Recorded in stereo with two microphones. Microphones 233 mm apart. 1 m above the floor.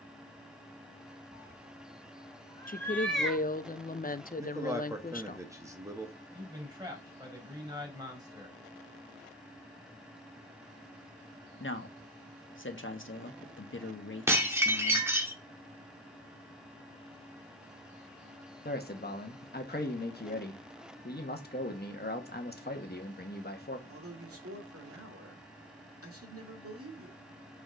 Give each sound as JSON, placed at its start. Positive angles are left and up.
{"t": 1.3, "sound": "a cat meowing", "side_deg": 55, "distance_m": 1.7}
{"t": 2.7, "sound": "a woman speaking", "side_deg": 40, "distance_m": 0.5}
{"t": 4.4, "sound": "a man speaking", "side_deg": -15, "distance_m": 1.5}
{"t": 6.3, "sound": "a man speaking", "side_deg": -15, "distance_m": 5.0}
{"t": 11.6, "sound": "a man speaking", "side_deg": 55, "distance_m": 1.3}
{"t": 14.3, "sound": "dishes clattering", "side_deg": -10, "distance_m": 1.6}
{"t": 18.6, "sound": "a man speaking", "side_deg": 45, "distance_m": 1.2}
{"t": 23.9, "sound": "a man speaking", "side_deg": -75, "distance_m": 2.0}